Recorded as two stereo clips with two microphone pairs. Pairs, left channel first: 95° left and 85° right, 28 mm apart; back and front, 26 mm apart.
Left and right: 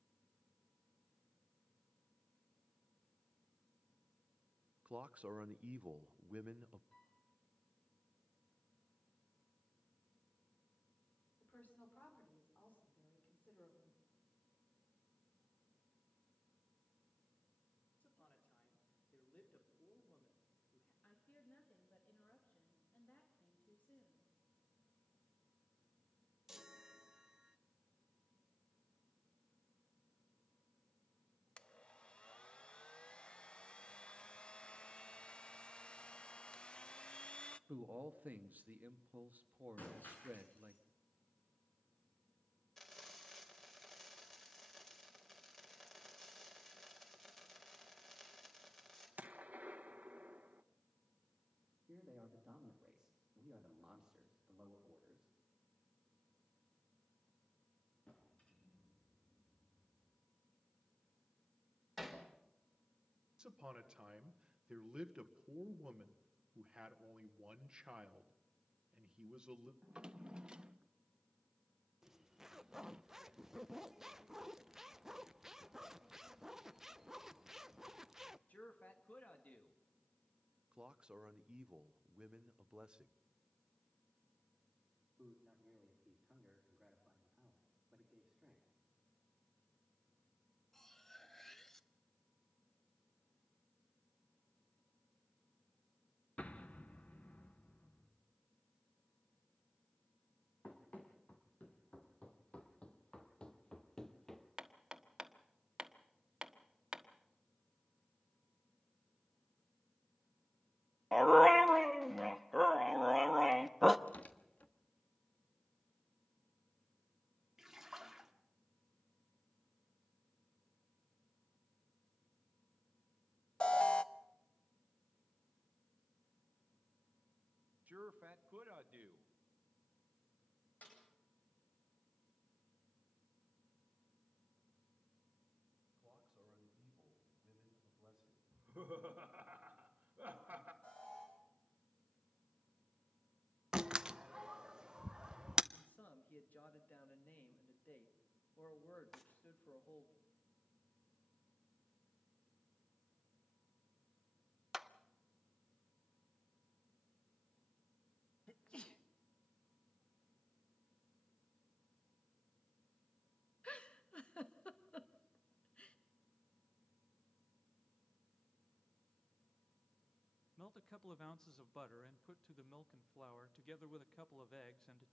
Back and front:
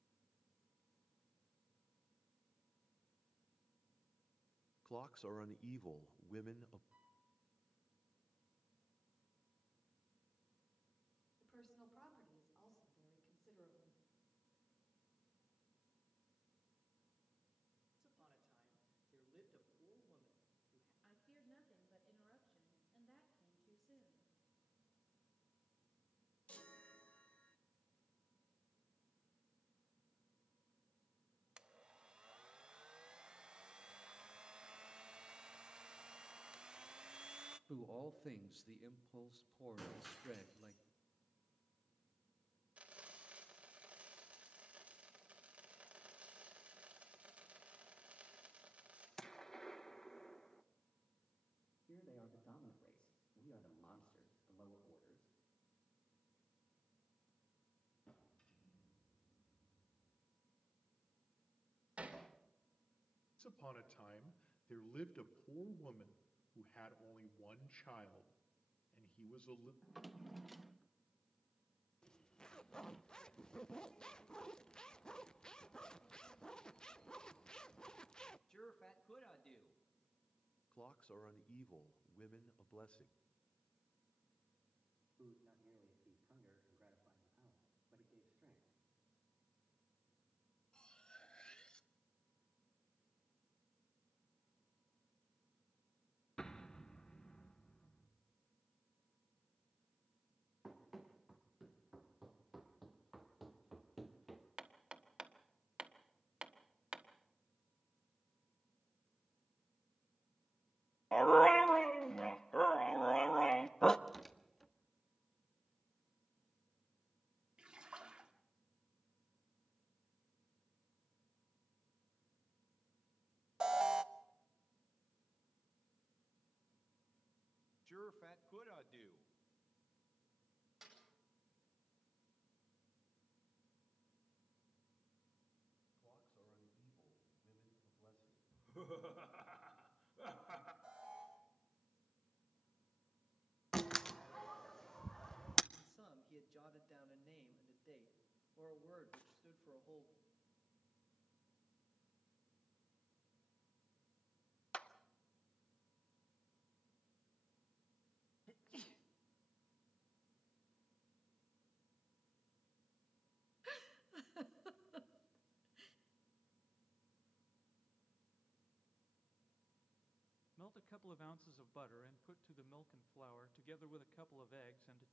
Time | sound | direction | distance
4.8 | a man speaking | 120° right | 0.6 m
6.9 | a piano | 25° left | 10 m
11.4 | a woman speaking | 100° left | 6 m
18.0 | a man speaking | 65° left | 3.5 m
21.0 | a woman speaking | 90° left | 3 m
26.5 | a chime | 160° right | 0.8 m
31.6 | a blender | 45° left | 0.6 m
37.7 | a man speaking | 90° right | 1.3 m
39.8 | breaking glass | 90° left | 5 m
42.8 | frying | 20° left | 5 m
49.2 | a gunshot | 110° right | 1.2 m
51.9 | a man speaking | 155° right | 3 m
58.1 | a drawer | 140° left | 5.5 m
62.0 | hammering | 10° left | 4 m
63.4 | a man speaking | 150° right | 1.6 m
69.8 | a drawer | 85° right | 0.8 m
72.0 | a zipper | 155° right | 0.5 m
78.5 | a man speaking | 120° left | 2 m
80.7 | a man speaking | 145° right | 0.9 m
85.2 | a man speaking | 5° right | 3 m
90.7 | cutlery clinking | 160° left | 1.0 m
96.4 | an explosion | 125° left | 1.6 m
100.6 | running footsteps | 80° left | 3 m
104.6 | hammering | 25° right | 1.3 m
111.1 | a dog barking | 175° left | 0.8 m
114.1 | tearing paper | 95° left | 1.5 m
117.6 | a splash | 15° right | 1.3 m
123.6 | an alarm | 50° left | 0.7 m
127.9 | a man speaking | 100° right | 1.1 m
130.8 | a snare drum | 75° left | 9.5 m
136.0 | a man speaking | 165° right | 7.5 m
138.5 | laughter | 80° right | 1.7 m
140.8 | an alarm | 50° left | 9 m
143.7 | a door slam | 120° right | 0.5 m
145.7 | a man speaking | 80° left | 2.5 m
149.1 | a drawer | 175° left | 1.7 m
154.7 | a clap | 165° right | 0.8 m
158.5 | a sneeze | 145° left | 1.3 m
163.6 | a giggle | 70° left | 1.0 m
170.6 | a man speaking | 160° left | 0.7 m